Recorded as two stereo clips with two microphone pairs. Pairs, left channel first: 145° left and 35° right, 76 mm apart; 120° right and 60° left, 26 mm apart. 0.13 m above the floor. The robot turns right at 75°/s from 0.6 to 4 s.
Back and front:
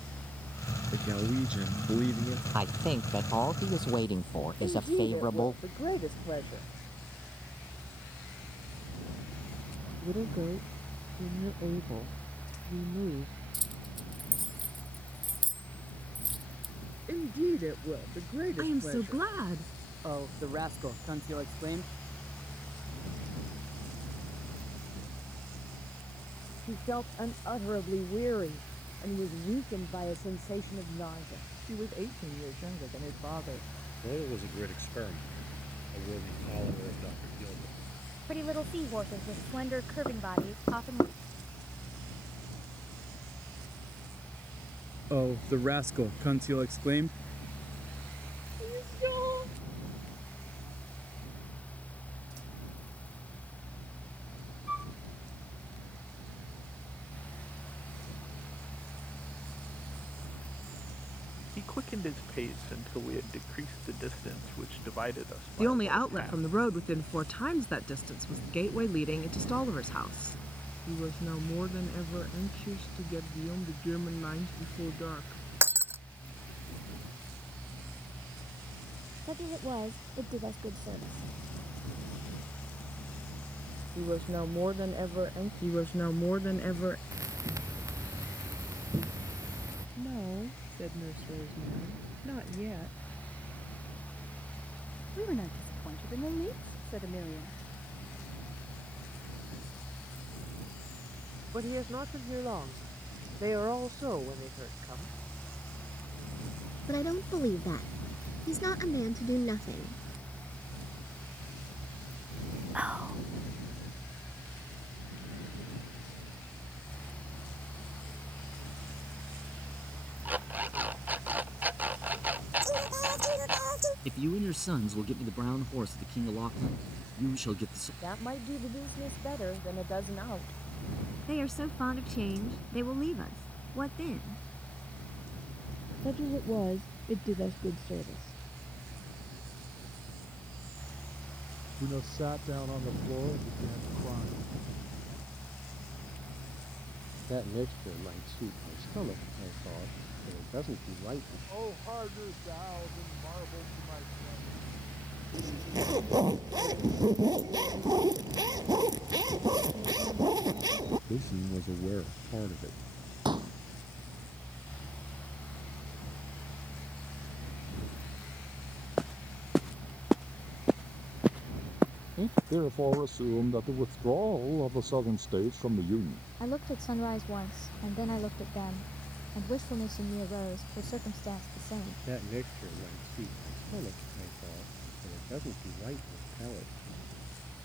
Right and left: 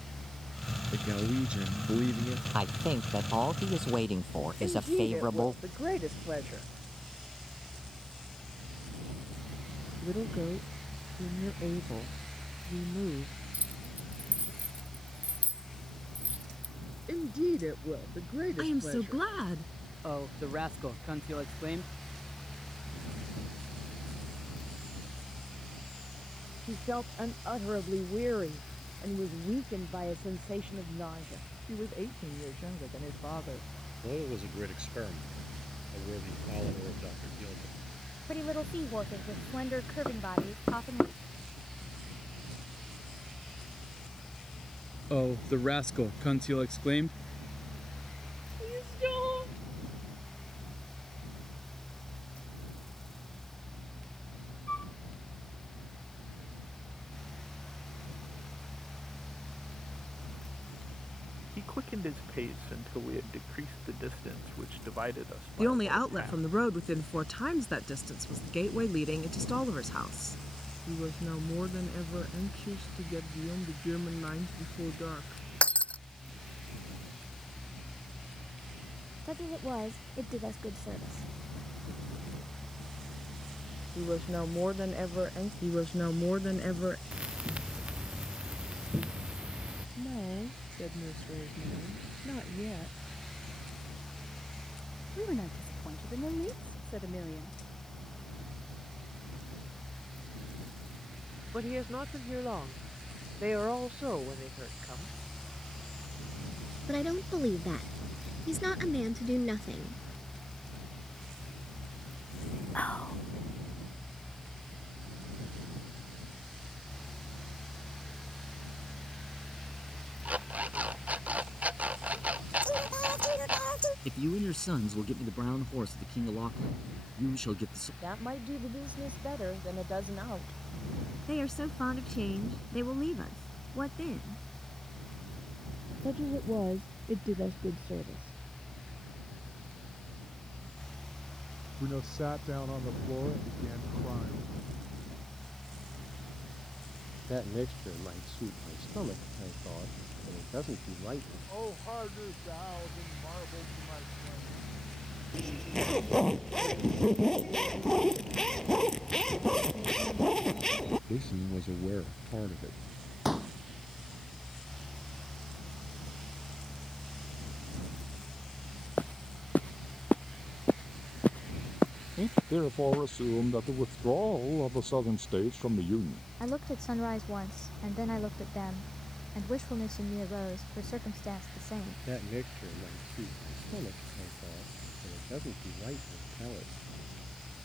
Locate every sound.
0.9 s a man speaking: 5° right; by 2.4 s 110° left
2.5 s a man speaking: 30° left; by 5.6 s 140° left
4.6 s a woman speaking: 135° left
10.0 s a woman speaking: 30° right
13.5 s keys jangling: 55° left
17.1 s a woman speaking: 25° left
18.6 s a woman speaking: 25° right
20.0 s a man speaking: 5° left
26.7 s a woman speaking: 105° left
31.7 s a woman speaking: 100° right
34.0 s a man speaking: 95° left
38.3 s a woman speaking: 115° right
40.0 s knocking: straight behind
45.1 s a man speaking: 70° right
48.6 s crying: 5° left
54.7 s a flute: 110° right
61.6 s a man speaking: 70° left
65.6 s a woman speaking: straight behind
70.9 s a woman speaking: 175° right
75.6 s breaking glass: 95° right
79.2 s a woman speaking: 10° right
84.0 s a woman speaking: 5° right
85.6 s a woman speaking: 170° right
87.1 s a thud: 15° left
90.0 s a woman speaking: 100° right
95.2 s a woman speaking: 140° right
101.5 s a woman speaking: 10° left
106.9 s a woman speaking: 150° left
112.8 s whispering: 105° right
120.2 s an alarm clock: 35° left
122.6 s singing: 85° right
124.0 s a man speaking: 115° right
128.0 s a woman speaking: 85° left
131.3 s a woman speaking: 145° right
136.0 s a woman speaking: 70° left
141.8 s a man speaking: 10° right
147.3 s a man speaking: 10° right
151.5 s a man speaking: 80° right
155.3 s a zipper: 55° right
161.1 s a man speaking: straight behind
163.2 s a pop: 25° right
169.0 s footsteps: 130° right; by 173.0 s 80° right
172.2 s a man speaking: 55° right
176.4 s a woman speaking: 170° left
182.1 s a man speaking: 30° left